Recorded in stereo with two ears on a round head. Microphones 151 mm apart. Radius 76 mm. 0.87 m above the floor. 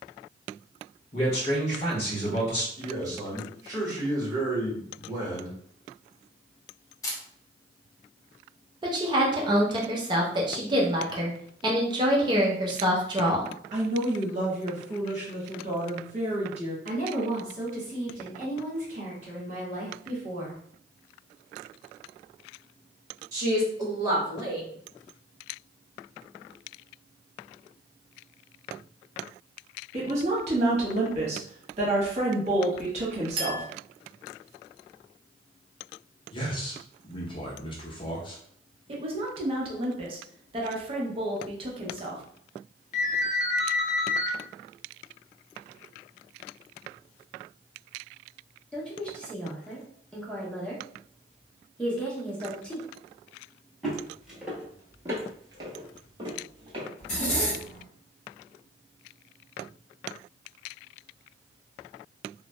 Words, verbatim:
We had strange fancies about the... Yes, I'm sure she is very bland. But she had to own to herself that she did like her, and enjoyed hearing her soft drawl. I know you love your foolish little daughter very dear. I never was so deceived in anyone's character in my life before. She's lovely. It was not to Mount Olympus that our friend Bold betook himself. Yes, replied Mister Fox. It was not to Mount Olympus that our friend Bold betook himself. Don't you wish to see Arthur? Inquired Mother. He is getting his double tea.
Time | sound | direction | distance
1.1 | a man speaking | 40° left (ahead or behind) | 1.3 m
2.8 | a man speaking | 20° right (ahead or behind) | 1.2 m
7.0 | a camera shutter | 20° left (ahead or behind) | 0.5 m
8.8 | a woman speaking | 25° right (ahead or behind) | 0.7 m
13.7 | a woman speaking | 40° right (ahead or behind) | 1.2 m
16.9 | a woman speaking | 45° right (ahead or behind) | 1.2 m
23.3 | a woman speaking | 20° right (ahead or behind) | 1.2 m
29.9 | a woman speaking | 40° right (ahead or behind) | 1.1 m
33.4 | a clink | 30° right (ahead or behind) | 0.6 m
36.3 | a man speaking | 30° left (ahead or behind) | 0.7 m
38.9 | a woman speaking | 35° right (ahead or behind) | 0.6 m
42.9 | a ringtone | 45° left (ahead or behind) | 0.5 m
48.7 | a woman speaking | 5° left (ahead or behind) | 0.6 m
53.8 | footsteps | 5° left (ahead or behind) | 1.1 m
57.0 | a zipper | 40° left (ahead or behind) | 1.0 m